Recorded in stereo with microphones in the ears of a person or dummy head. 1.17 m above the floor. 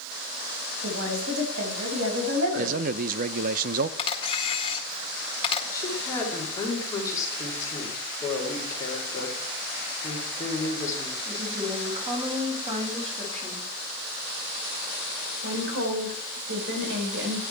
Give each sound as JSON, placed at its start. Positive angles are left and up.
{"t": 0.8, "sound": "a woman speaking", "side_deg": -70, "distance_m": 6.5}
{"t": 2.5, "sound": "a man speaking", "side_deg": -45, "distance_m": 0.6}
{"t": 4.0, "sound": "a camera shutter", "side_deg": 30, "distance_m": 1.6}
{"t": 5.7, "sound": "a woman speaking", "side_deg": 20, "distance_m": 3.5}
{"t": 11.2, "sound": "a woman speaking", "side_deg": -35, "distance_m": 6.5}
{"t": 15.4, "sound": "a woman speaking", "side_deg": -70, "distance_m": 4.5}